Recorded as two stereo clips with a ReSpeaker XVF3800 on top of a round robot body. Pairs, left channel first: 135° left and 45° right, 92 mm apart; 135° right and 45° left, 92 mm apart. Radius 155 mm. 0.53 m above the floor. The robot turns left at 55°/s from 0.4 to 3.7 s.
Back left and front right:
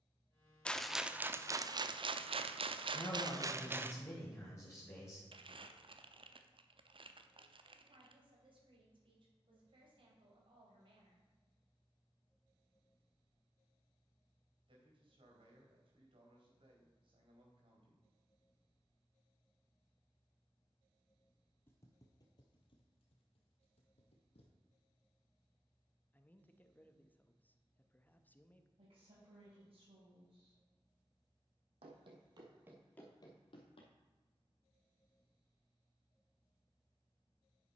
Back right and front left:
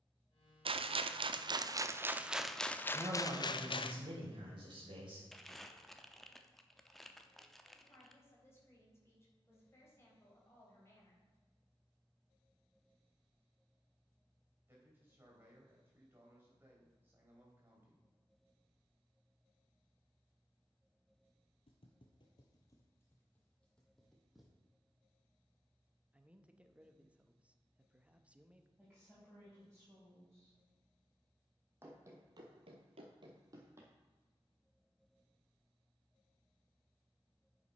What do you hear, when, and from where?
0.7 s a rattle: 55° left, 0.6 m; by 3.9 s 110° right, 0.6 m
2.9 s a man speaking: 115° left, 2.5 m; by 5.2 s 75° left, 2.5 m
5.3 s crumpling: 45° right, 0.8 m
7.7 s a woman speaking: 70° right, 3.5 m
14.7 s a man speaking: 20° right, 3.5 m
21.7 s footsteps: 155° right, 1.1 m; by 24.5 s 135° left, 1.8 m
26.1 s a man speaking: 100° left, 1.0 m
28.8 s a woman speaking: 45° right, 3.5 m
31.8 s running footsteps: 20° right, 1.5 m; by 33.9 s 110° left, 1.6 m